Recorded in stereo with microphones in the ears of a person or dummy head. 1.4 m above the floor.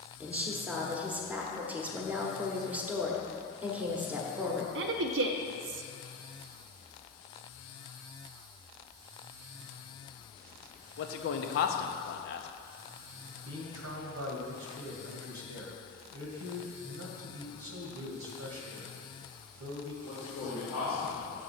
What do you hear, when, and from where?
0.2 s a woman speaking: 10° right (ahead or behind), 0.9 m
4.8 s a woman speaking: 65° right (ahead or behind), 0.6 m
11.0 s a man speaking: 55° left (ahead or behind), 0.6 m
13.4 s a man speaking: 70° right (ahead or behind), 1.3 m
20.0 s a man speaking: 60° left (ahead or behind), 2 m